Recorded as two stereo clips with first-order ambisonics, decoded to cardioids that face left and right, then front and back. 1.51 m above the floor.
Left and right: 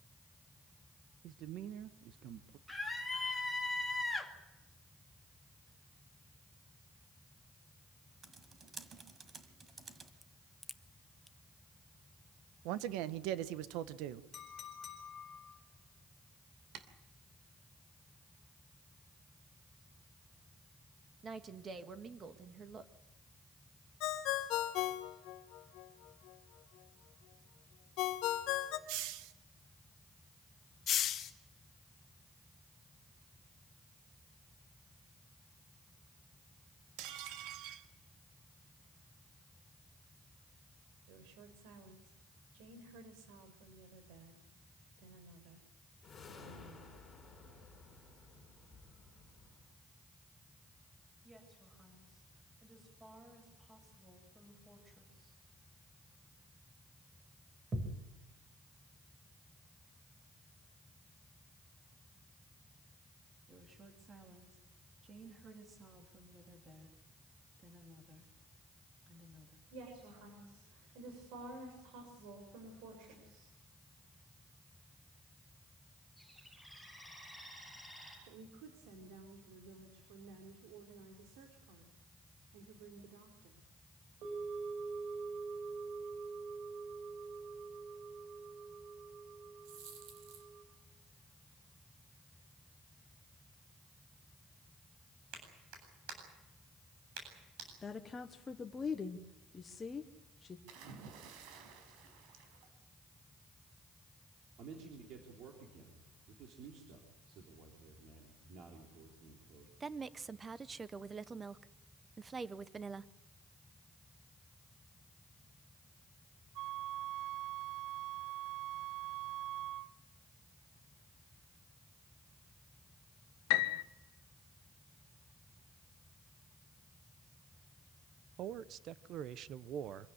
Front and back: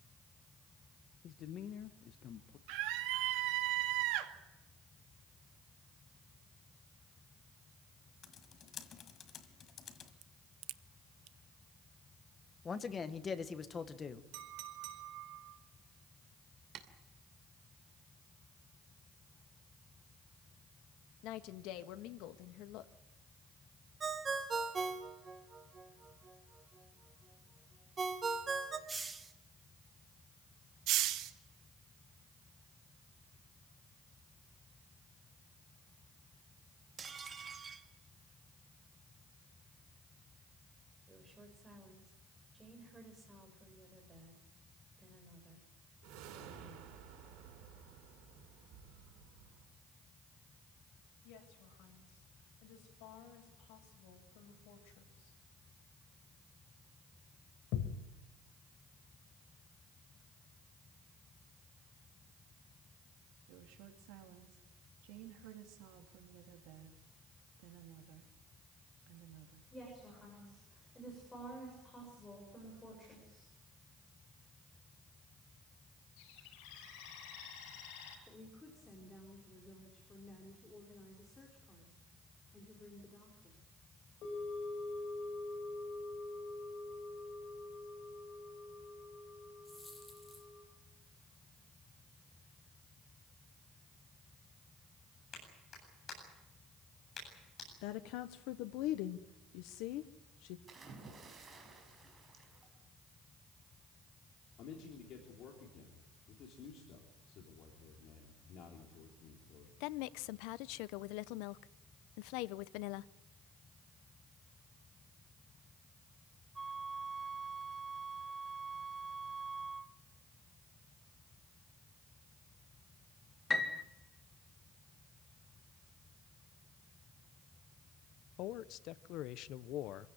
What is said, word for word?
His demeanor is complete. Once again, he did as he was told to do. Night and day were mingled in her look. There was short silence. Jane heard a sob from the other bed, then another. Yes, Your Highness, and as far as possible from the fortress. There was short silence. Jane heard a sob from the other bed, then another, and another. Yes, Your Highness, and as far as possible from the fortress. But we could send down to the village for men to organize a search party and to bring the doctor. That accounts for the bleeding, you see? She... I'm itching to get to work again with this new stuff, said the white-haired man, nodding towards the enclosure. Then mix some powdered sugar with a little milk and flavor with vanilla. Howart's declaration of war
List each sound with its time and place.
1.2 s a man speaking: 50° right, 1.0 m
2.7 s a scream: straight behind, 2.5 m
8.2 s typing on a keyboard: 35° right, 1.7 m
10.2 s a crack: 175° left, 0.7 m
12.7 s a man speaking: 70° right, 1.3 m
14.3 s a clink: 155° left, 4.5 m
16.8 s tapping: 130° right, 2.5 m
21.2 s a woman speaking: 25° right, 1.4 m
24.0 s a ringtone: 110° left, 1.9 m
28.9 s a hiss: 105° right, 1.6 m
30.9 s a hiss: 140° left, 1.6 m
37.0 s dishes clattering: 110° right, 1.7 m
41.1 s a woman speaking: 100° right, 5.5 m
46.0 s a whoosh: 165° left, 6 m
51.2 s a woman speaking: 15° right, 8 m
57.7 s a thud: 20° right, 3 m
63.5 s a woman speaking: 160° right, 3.5 m
69.7 s a woman speaking: 80° right, 7.5 m
76.2 s a bird: straight ahead, 8 m
78.3 s a woman speaking: 75° right, 3.5 m
84.2 s a bell: 50° right, 6.5 m
89.7 s a dropped coin: 85° right, 7 m
95.3 s a clap: 65° right, 8.5 m
97.8 s a woman speaking: 15° left, 1.1 m
100.7 s a splash: 110° right, 4.5 m
104.6 s a man speaking: 45° right, 3.5 m
109.8 s a woman speaking: 15° right, 0.7 m
116.5 s a flute: 100° right, 0.7 m
123.5 s a piano: 75° left, 1.2 m
128.4 s a man speaking: 40° right, 0.7 m